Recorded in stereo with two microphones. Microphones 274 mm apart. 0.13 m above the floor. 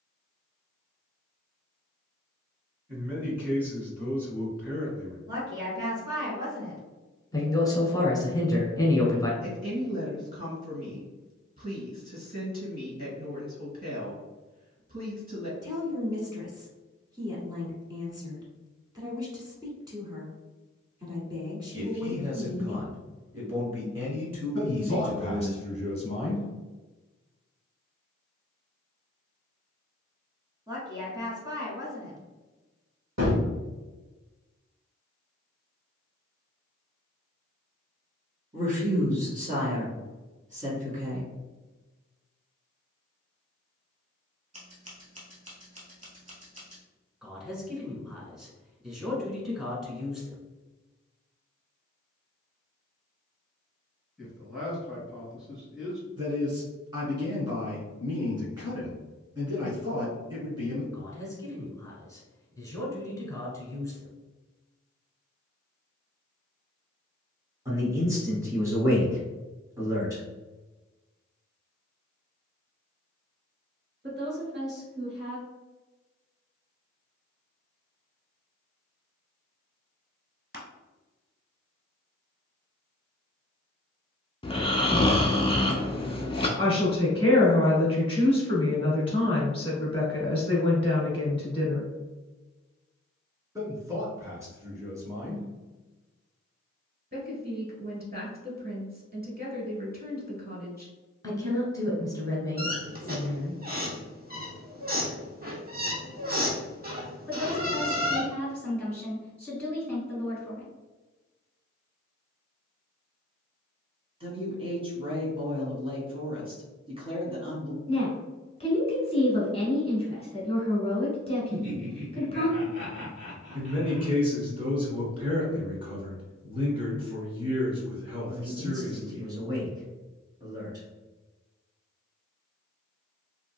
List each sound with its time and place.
2.9 s a man speaking: 5° right (ahead or behind), 1.5 m
5.3 s a woman speaking: 15° right (ahead or behind), 1.8 m
7.3 s a man speaking: 15° left (ahead or behind), 1.1 m
9.4 s a woman speaking: 35° right (ahead or behind), 1.8 m
15.6 s a woman speaking: 15° right (ahead or behind), 1.1 m
21.7 s a man speaking: 20° right (ahead or behind), 1.2 m
24.6 s a man speaking: 25° left (ahead or behind), 1.4 m
30.7 s a woman speaking: 15° right (ahead or behind), 1.2 m
33.2 s a gunshot: 70° right (ahead or behind), 1.3 m
38.5 s a woman speaking: 30° right (ahead or behind), 1.6 m
44.5 s scissors: 65° right (ahead or behind), 1.1 m
47.2 s a man speaking: centre (ahead or behind), 1.2 m
54.2 s a man speaking: centre (ahead or behind), 2.0 m
56.2 s a man speaking: 15° right (ahead or behind), 1.4 m
60.9 s a man speaking: 10° left (ahead or behind), 1.1 m
67.7 s a man speaking: 10° right (ahead or behind), 1.4 m
74.0 s a woman speaking: 40° right (ahead or behind), 1.7 m
80.5 s crushing: 35° left (ahead or behind), 1.1 m
84.4 s snoring: 20° left (ahead or behind), 0.5 m
86.6 s a woman speaking: 20° left (ahead or behind), 1.0 m
93.5 s a man speaking: 10° right (ahead or behind), 1.5 m
97.1 s a woman speaking: 35° right (ahead or behind), 1.4 m
101.2 s a woman speaking: 10° left (ahead or behind), 1.2 m
102.6 s a squeak: 35° right (ahead or behind), 0.9 m
107.3 s a woman speaking: 5° left (ahead or behind), 1.7 m
114.2 s a woman speaking: 20° right (ahead or behind), 1.3 m
117.9 s a woman speaking: 20° left (ahead or behind), 1.1 m
121.5 s laughter: 25° right (ahead or behind), 1.9 m
123.5 s a man speaking: 20° right (ahead or behind), 1.3 m
128.3 s a man speaking: 15° right (ahead or behind), 1.5 m